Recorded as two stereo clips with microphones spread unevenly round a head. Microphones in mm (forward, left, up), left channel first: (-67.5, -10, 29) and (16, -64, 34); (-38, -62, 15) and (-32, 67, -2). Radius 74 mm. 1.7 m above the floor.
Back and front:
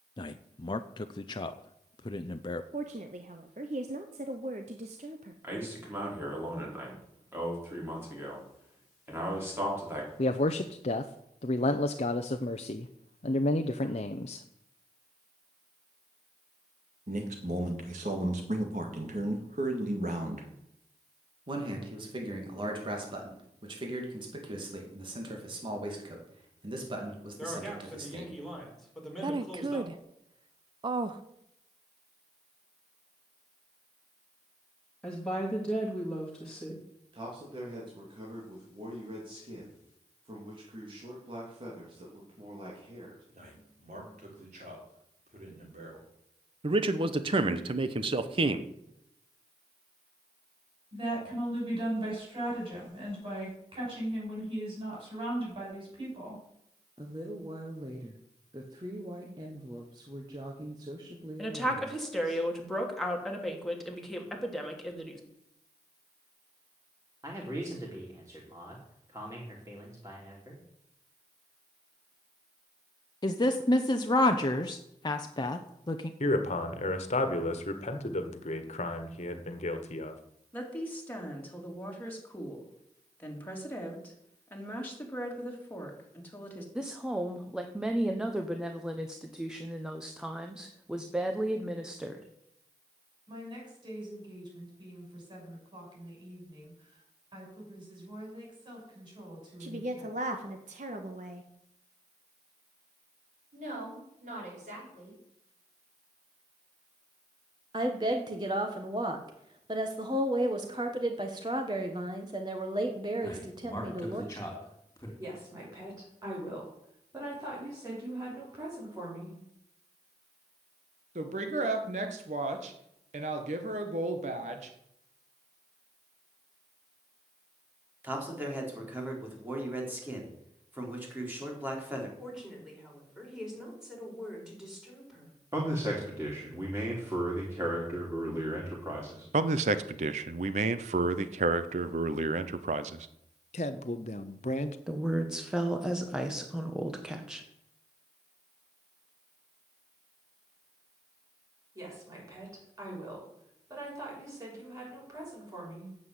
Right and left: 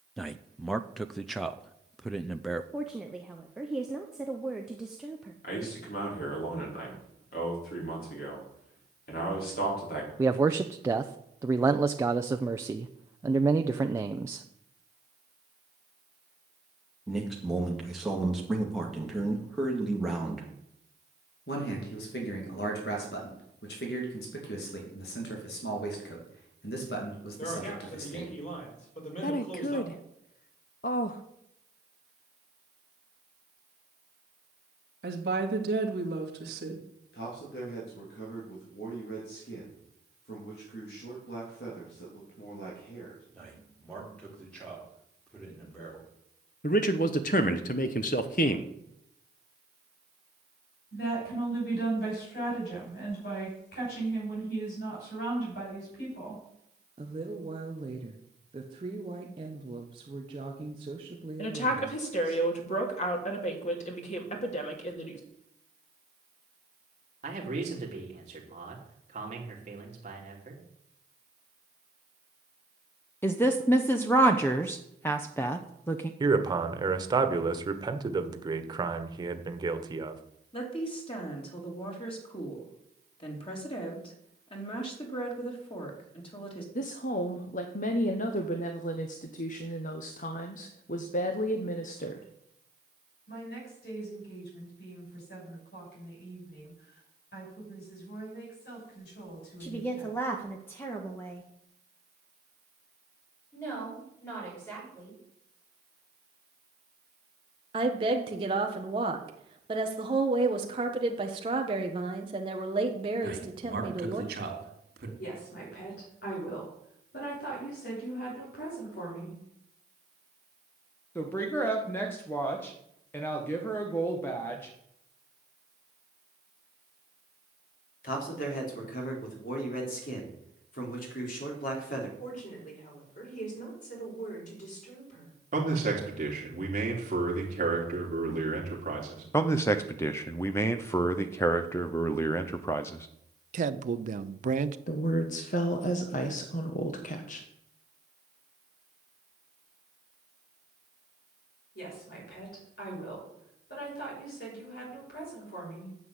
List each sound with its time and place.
0.2 s a man speaking: 175° right, 0.5 m
2.7 s a woman speaking: straight ahead, 0.8 m
5.4 s a man speaking: 100° right, 5.5 m
10.2 s a man speaking: 160° left, 0.7 m
17.1 s a man speaking: 5° right, 2 m
21.5 s a man speaking: 70° right, 2.5 m
27.4 s a man speaking: 125° right, 5 m
29.2 s a woman speaking: 70° right, 0.8 m
35.0 s a woman speaking: 60° left, 2.5 m
37.1 s a man speaking: 70° right, 3.5 m
43.3 s a man speaking: 10° right, 4 m
46.6 s a man speaking: 65° right, 1.0 m
50.9 s a woman speaking: 65° right, 6 m
57.0 s a woman speaking: 30° left, 1.3 m
61.4 s a woman speaking: 125° right, 3 m
67.2 s a man speaking: 35° left, 3 m
73.2 s a woman speaking: 165° right, 0.8 m
76.2 s a man speaking: 145° left, 1.4 m
80.5 s a woman speaking: 140° right, 3.5 m
86.8 s a woman speaking: 115° right, 1.1 m
93.3 s a woman speaking: 75° right, 6.5 m
99.6 s a woman speaking: 20° right, 1.4 m
103.5 s a woman speaking: 15° right, 6 m
107.7 s a woman speaking: 25° left, 1.6 m
113.2 s a man speaking: 75° left, 3.5 m
115.2 s a woman speaking: 90° right, 5 m
121.2 s a woman speaking: 15° right, 1.7 m
128.0 s a man speaking: 105° right, 4 m
132.2 s a woman speaking: 115° right, 5.5 m
135.5 s a man speaking: 40° left, 3 m
139.3 s a man speaking: 15° right, 0.8 m
143.5 s a man speaking: 115° left, 0.8 m
144.9 s a woman speaking: 115° right, 1.4 m
151.8 s a woman speaking: 90° right, 7 m